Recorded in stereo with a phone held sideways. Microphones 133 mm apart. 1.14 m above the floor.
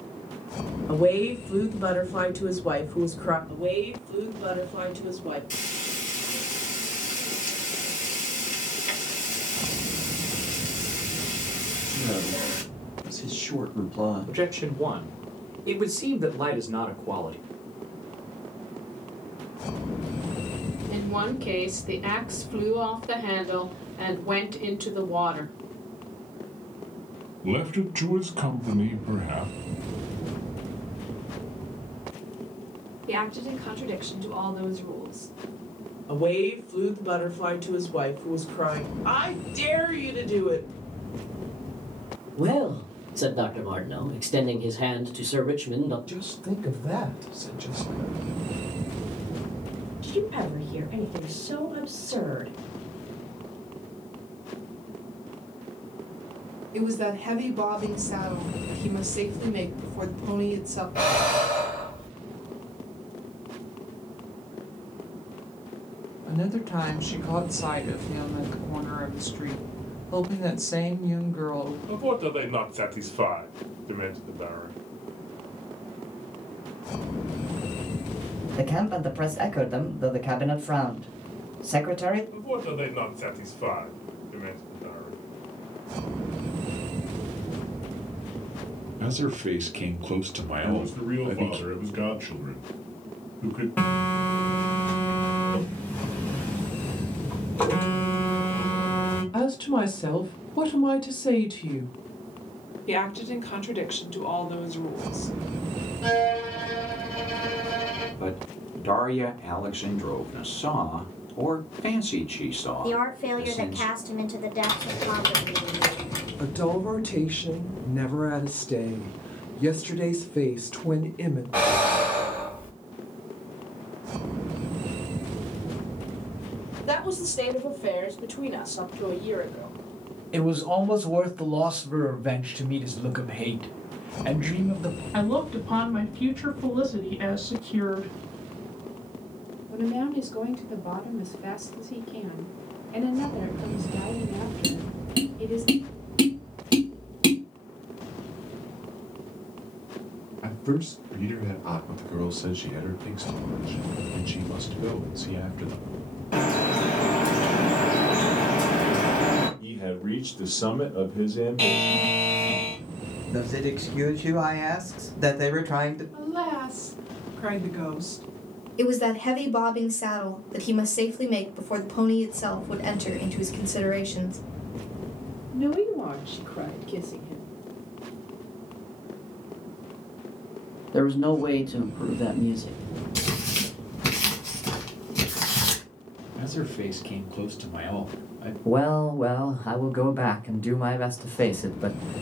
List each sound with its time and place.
0.9 s a woman speaking: 20° left (ahead or behind), 0.6 m
3.5 s a woman speaking: 55° right (ahead or behind), 0.7 m
5.5 s frying: 70° left (ahead or behind), 0.8 m
11.9 s a woman speaking: 5° left (ahead or behind), 0.9 m
14.3 s a man speaking: 25° right (ahead or behind), 0.6 m
20.9 s a woman speaking: 75° right (ahead or behind), 0.9 m
27.4 s a man speaking: 60° right (ahead or behind), 0.6 m
33.1 s a woman speaking: 65° right (ahead or behind), 0.8 m
36.1 s a woman speaking: 55° left (ahead or behind), 0.9 m
42.4 s a man speaking: 60° right (ahead or behind), 0.8 m
46.1 s a man speaking: 10° right (ahead or behind), 1.2 m
50.0 s a woman speaking: 50° right (ahead or behind), 0.9 m
56.7 s a woman speaking: 60° right (ahead or behind), 0.6 m
61.0 s breathing: 80° left, 0.9 m
66.3 s a woman speaking: 20° left (ahead or behind), 0.6 m
71.9 s a man speaking: 45° right (ahead or behind), 0.6 m
78.6 s a man speaking: 10° right (ahead or behind), 1.4 m
82.3 s a man speaking: 60° left (ahead or behind), 1.1 m
89.0 s a man speaking: 60° right (ahead or behind), 0.6 m
90.6 s a man speaking: 15° right (ahead or behind), 1.3 m
93.8 s a phone buzzing: 15° left (ahead or behind), 0.9 m
99.3 s a woman speaking: 35° left (ahead or behind), 0.7 m
102.9 s a woman speaking: 55° left (ahead or behind), 0.6 m
106.0 s a violin: 25° right (ahead or behind), 1.0 m
108.2 s a man speaking: 50° left (ahead or behind), 0.6 m
112.8 s a woman speaking: 85° left, 0.8 m
114.6 s typing on a keyboard: 25° left (ahead or behind), 0.6 m
116.4 s a woman speaking: 10° left (ahead or behind), 0.6 m
121.5 s breathing: 15° right (ahead or behind), 1.0 m
126.9 s a woman speaking: 55° left (ahead or behind), 0.9 m
130.3 s a man speaking: 10° right (ahead or behind), 0.6 m
135.1 s a woman speaking: 15° right (ahead or behind), 1.4 m
139.7 s a woman speaking: 55° left (ahead or behind), 1.1 m
144.6 s tapping: 35° right (ahead or behind), 0.7 m
150.4 s a man speaking: 30° left (ahead or behind), 0.8 m
151.9 s a man speaking: 35° right (ahead or behind), 1.0 m
156.3 s dripping: 75° left (ahead or behind), 0.9 m
159.6 s a man speaking: 30° left (ahead or behind), 0.9 m
161.6 s a buzzer: 45° right (ahead or behind), 1.4 m
163.3 s a man speaking: 20° right (ahead or behind), 0.6 m
166.1 s a woman speaking: 5° right (ahead or behind), 1.1 m
168.8 s a woman speaking: 60° left (ahead or behind), 0.8 m
175.5 s a woman speaking: 40° left (ahead or behind), 0.6 m
180.9 s a man speaking: 30° left (ahead or behind), 0.6 m
183.2 s tearing paper: 25° left (ahead or behind), 1.1 m
186.4 s a man speaking: 70° left (ahead or behind), 0.6 m
188.7 s a man speaking: 15° left (ahead or behind), 0.6 m